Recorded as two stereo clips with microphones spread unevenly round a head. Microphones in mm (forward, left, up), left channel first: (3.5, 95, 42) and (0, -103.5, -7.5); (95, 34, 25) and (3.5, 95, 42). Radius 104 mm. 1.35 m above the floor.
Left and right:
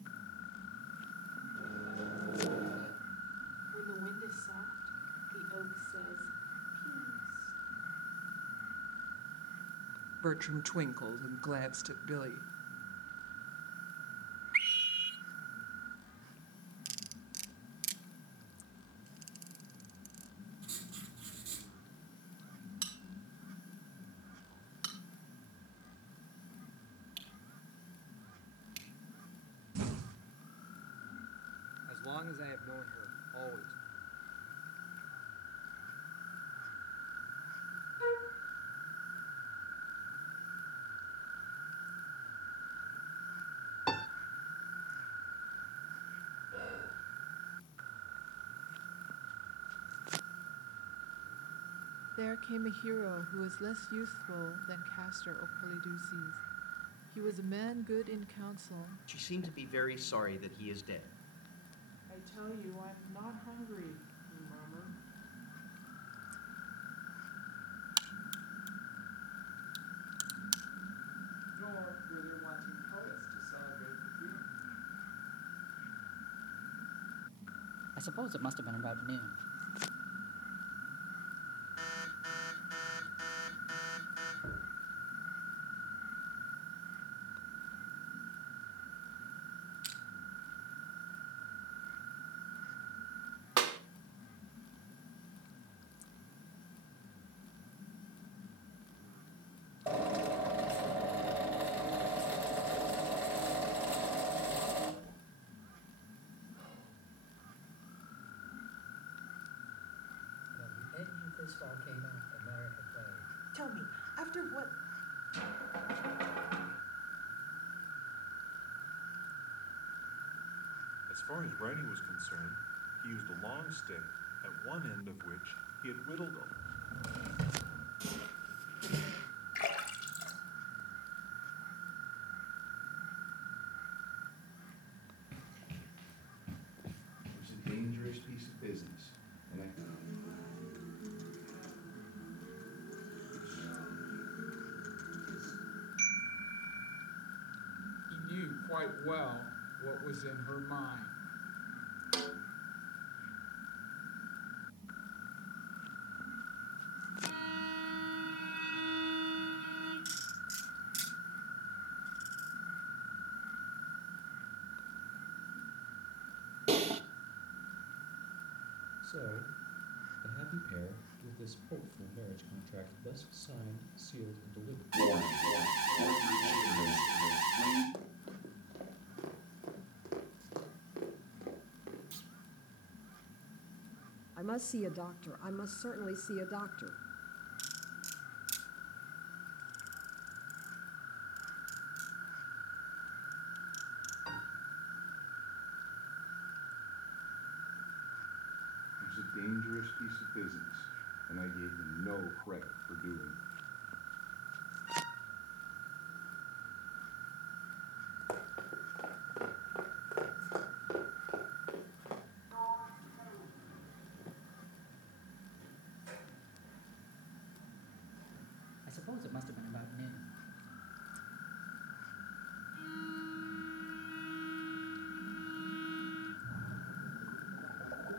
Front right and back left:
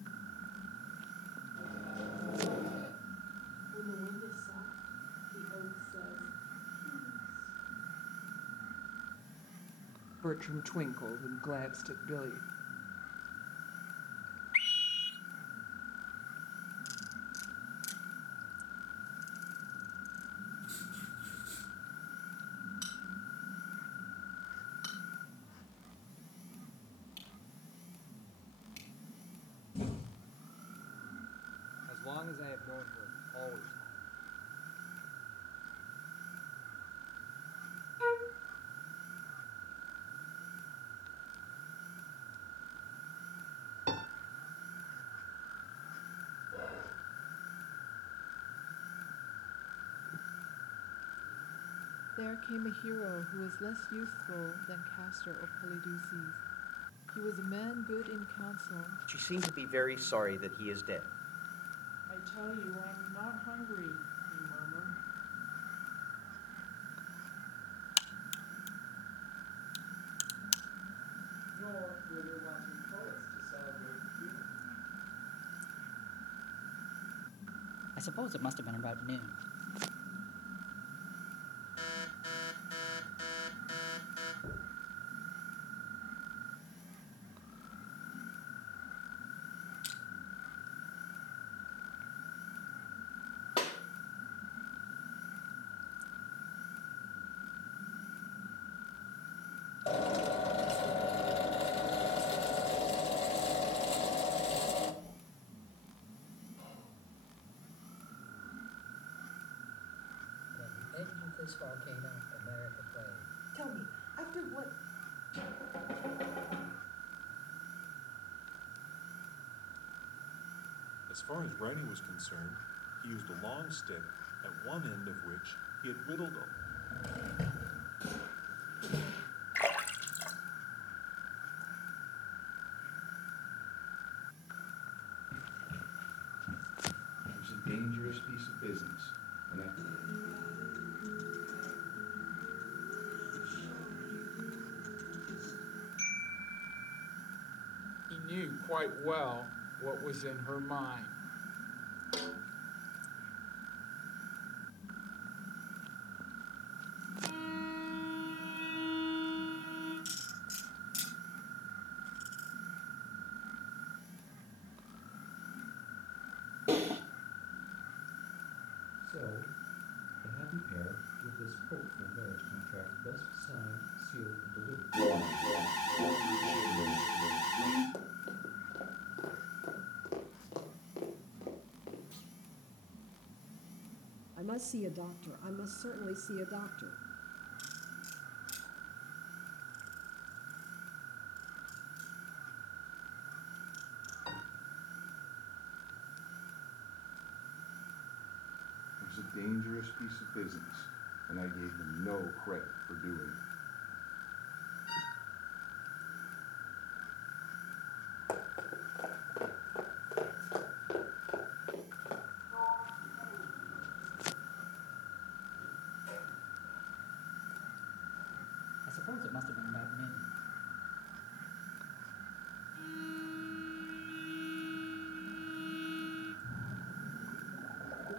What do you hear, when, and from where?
1.6 s a microwave: 30° right, 3.5 m
3.7 s a woman speaking: 140° right, 4 m
10.2 s a woman speaking: 120° right, 0.9 m
14.5 s a scream: 50° right, 1.7 m
16.9 s cutlery clinking: 90° right, 0.5 m
20.6 s writing: 125° right, 6 m
22.8 s a bell: 105° right, 3 m
29.8 s an explosion: 100° right, 0.9 m
31.9 s a man speaking: 65° right, 1.1 m
38.0 s a flute: 55° left, 2.5 m
43.9 s a piano: straight behind, 1.1 m
46.5 s whispering: 150° right, 6.5 m
52.2 s a woman speaking: 70° right, 0.5 m
59.1 s a man speaking: 75° left, 1.0 m
62.1 s a woman speaking: 15° right, 2 m
68.0 s a crack: 30° right, 0.6 m
71.5 s a woman speaking: 75° right, 8 m
78.0 s a man speaking: 35° right, 0.6 m
81.8 s an alarm: straight ahead, 6.5 m
84.4 s a thud: 80° right, 6 m
89.8 s crushing: 40° right, 1.7 m
93.6 s a clap: 100° right, 1.8 m
99.9 s a drill: 10° right, 3.5 m
105.0 s a whoosh: 145° right, 8 m
106.6 s whispering: 20° right, 7 m
110.5 s a man speaking: 5° left, 6.5 m
113.5 s a woman speaking: 135° right, 3.5 m
115.3 s knocking: 100° right, 1.2 m
121.1 s a man speaking: 5° left, 2 m
126.6 s a cupboard door: 100° right, 5.5 m
128.0 s footsteps: 120° right, 2 m; by 129.3 s 70° right, 1.7 m
129.6 s a splash: 40° left, 3 m
135.3 s running footsteps: 140° right, 9.5 m
137.3 s a man speaking: 20° right, 6 m
139.8 s a guitar: 40° right, 8.5 m
146.0 s a chime: 95° right, 10 m
148.1 s a woman speaking: 50° left, 1.8 m
152.1 s a snare drum: 145° right, 3 m
157.2 s a violin: 145° right, 6 m
160.1 s cutlery clinking: 50° right, 8.5 m
166.7 s typing on a keyboard: 155° right, 0.7 m
169.0 s a man speaking: 155° right, 4.5 m
174.9 s an alarm: 105° right, 4.5 m
177.9 s running footsteps: 20° right, 3 m; by 182.0 s 45° right, 5.5 m
182.1 s a clunk: 115° right, 1.6 m
184.4 s a woman speaking: 165° left, 0.6 m
187.6 s cutlery clinking: 105° right, 1.9 m
194.3 s a piano: 5° left, 7 m
199.0 s a man speaking: 15° left, 1.8 m
204.9 s a violin: 10° left, 5.5 m
208.3 s running footsteps: 10° left, 4.5 m; by 212.2 s 25° right, 6 m
212.5 s a sliding door: 65° right, 3.5 m
218.9 s a man speaking: 55° right, 2.5 m
222.7 s a violin: 65° right, 7.5 m
226.4 s a splash: 90° right, 2.5 m